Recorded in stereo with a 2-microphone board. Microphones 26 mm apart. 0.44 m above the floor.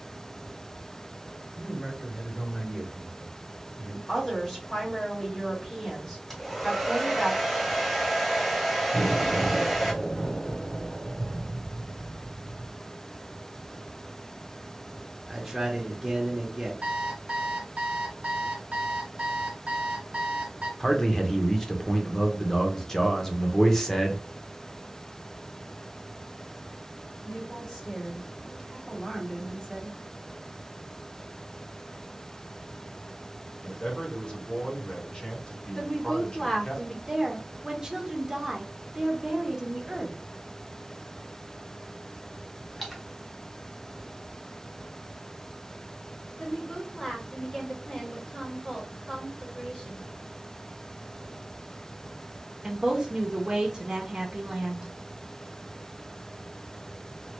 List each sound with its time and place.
1.6 s a man speaking: 10° right (ahead or behind), 1.5 m
4.1 s a woman speaking: 20° left (ahead or behind), 1.7 m
6.3 s a hair dryer: 5° left (ahead or behind), 1.7 m
8.9 s an explosion: 70° left (ahead or behind), 2.5 m
15.3 s a man speaking: 10° right (ahead or behind), 0.9 m
16.8 s an alarm clock: 55° right (ahead or behind), 1.0 m
20.8 s a man speaking: 20° left (ahead or behind), 0.7 m
27.2 s a woman speaking: 25° left (ahead or behind), 1.6 m
33.6 s a man speaking: 35° left (ahead or behind), 1.3 m
35.8 s a woman speaking: 15° left (ahead or behind), 0.9 m
37.1 s a woman speaking: 25° right (ahead or behind), 0.8 m
42.8 s a splash: 5° left (ahead or behind), 1.0 m
46.4 s a woman speaking: 30° left (ahead or behind), 1.7 m
52.6 s a woman speaking: 25° right (ahead or behind), 0.7 m